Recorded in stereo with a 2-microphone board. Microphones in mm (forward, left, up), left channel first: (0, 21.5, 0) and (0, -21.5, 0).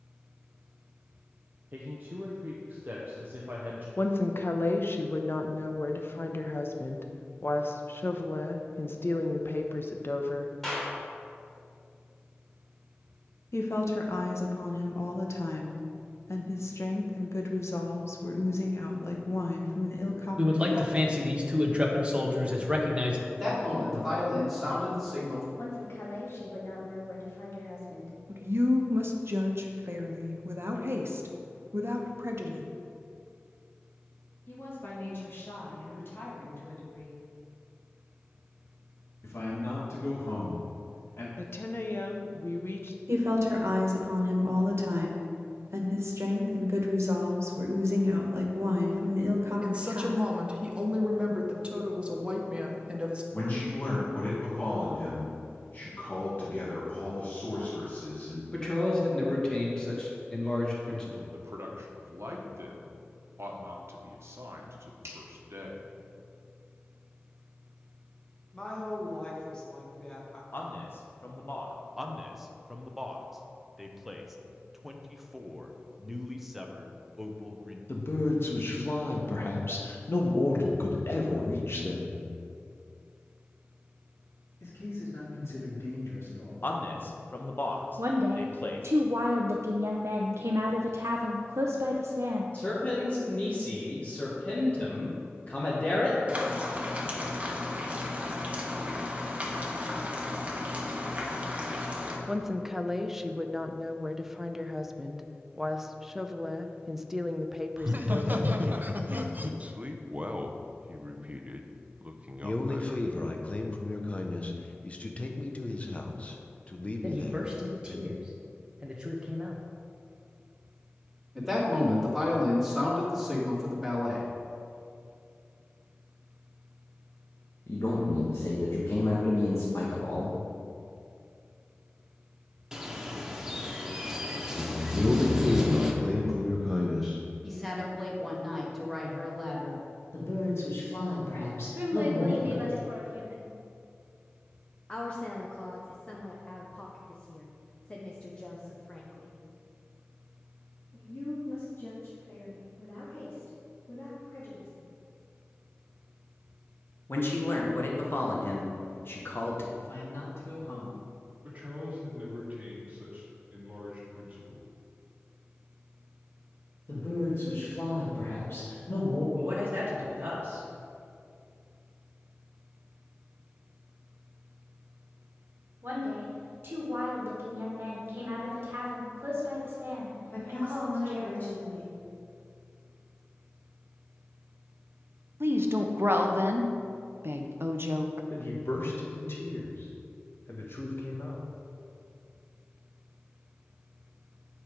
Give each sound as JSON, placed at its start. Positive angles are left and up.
{"t": 1.7, "sound": "a man speaking", "side_deg": -40, "distance_m": 0.8}
{"t": 4.0, "sound": "a woman speaking", "side_deg": 55, "distance_m": 0.7}
{"t": 10.6, "sound": "a clap", "side_deg": 5, "distance_m": 3.0}
{"t": 13.5, "sound": "a woman speaking", "side_deg": 85, "distance_m": 1.0}
{"t": 20.4, "sound": "a man speaking", "side_deg": -25, "distance_m": 1.1}
{"t": 23.3, "sound": "a man speaking", "side_deg": -5, "distance_m": 3.0}
{"t": 25.6, "sound": "a woman speaking", "side_deg": 70, "distance_m": 2.0}
{"t": 28.3, "sound": "a woman speaking", "side_deg": -60, "distance_m": 1.0}
{"t": 34.5, "sound": "a woman speaking", "side_deg": 55, "distance_m": 2.0}
{"t": 39.2, "sound": "a man speaking", "side_deg": 80, "distance_m": 1.4}
{"t": 41.4, "sound": "a woman speaking", "side_deg": 60, "distance_m": 0.8}
{"t": 43.1, "sound": "a woman speaking", "side_deg": -75, "distance_m": 1.3}
{"t": 49.6, "sound": "a woman speaking", "side_deg": -25, "distance_m": 1.1}
{"t": 53.3, "sound": "a man speaking", "side_deg": 40, "distance_m": 1.8}
{"t": 58.5, "sound": "a man speaking", "side_deg": 20, "distance_m": 1.9}
{"t": 61.3, "sound": "a man speaking", "side_deg": -70, "distance_m": 1.2}
{"t": 65.0, "sound": "a finger snap", "side_deg": -80, "distance_m": 1.3}
{"t": 68.5, "sound": "a woman speaking", "side_deg": 15, "distance_m": 1.7}
{"t": 70.5, "sound": "a man speaking", "side_deg": 55, "distance_m": 1.2}
{"t": 72.0, "sound": "a man speaking", "side_deg": -5, "distance_m": 0.9}
{"t": 77.9, "sound": "a man speaking", "side_deg": 60, "distance_m": 1.2}
{"t": 84.6, "sound": "a man speaking", "side_deg": 75, "distance_m": 3.0}
{"t": 86.6, "sound": "a man speaking", "side_deg": 45, "distance_m": 1.0}
{"t": 88.0, "sound": "a woman speaking", "side_deg": -80, "distance_m": 0.6}
{"t": 92.5, "sound": "a man speaking", "side_deg": 35, "distance_m": 1.4}
{"t": 96.3, "sound": "frying", "side_deg": -30, "distance_m": 1.1}
{"t": 102.3, "sound": "a woman speaking", "side_deg": -10, "distance_m": 0.5}
{"t": 107.8, "sound": "laughter", "side_deg": -45, "distance_m": 0.7}
{"t": 109.6, "sound": "a man speaking", "side_deg": -30, "distance_m": 0.6}
{"t": 112.4, "sound": "a man speaking", "side_deg": 30, "distance_m": 0.9}
{"t": 117.0, "sound": "a man speaking", "side_deg": -20, "distance_m": 0.8}
{"t": 121.3, "sound": "a man speaking", "side_deg": 0, "distance_m": 2.0}
{"t": 127.7, "sound": "a man speaking", "side_deg": 85, "distance_m": 1.2}
{"t": 132.7, "sound": "a bird", "side_deg": -15, "distance_m": 0.9}
{"t": 134.9, "sound": "a man speaking", "side_deg": 0, "distance_m": 0.8}
{"t": 137.4, "sound": "a woman speaking", "side_deg": 0, "distance_m": 1.7}
{"t": 140.1, "sound": "a man speaking", "side_deg": 70, "distance_m": 2.0}
{"t": 141.8, "sound": "a woman speaking", "side_deg": -50, "distance_m": 1.7}
{"t": 144.9, "sound": "a woman speaking", "side_deg": 25, "distance_m": 0.8}
{"t": 150.9, "sound": "a woman speaking", "side_deg": 60, "distance_m": 2.0}
{"t": 157.1, "sound": "a man speaking", "side_deg": 60, "distance_m": 1.2}
{"t": 159.8, "sound": "a man speaking", "side_deg": 70, "distance_m": 2.0}
{"t": 161.4, "sound": "a man speaking", "side_deg": -30, "distance_m": 3.0}
{"t": 166.9, "sound": "a man speaking", "side_deg": 65, "distance_m": 2.0}
{"t": 169.3, "sound": "a man speaking", "side_deg": -45, "distance_m": 1.9}
{"t": 175.8, "sound": "a woman speaking", "side_deg": -55, "distance_m": 1.8}
{"t": 180.3, "sound": "a woman speaking", "side_deg": 35, "distance_m": 1.9}
{"t": 185.4, "sound": "a woman speaking", "side_deg": -55, "distance_m": 0.7}
{"t": 188.3, "sound": "a man speaking", "side_deg": 60, "distance_m": 1.5}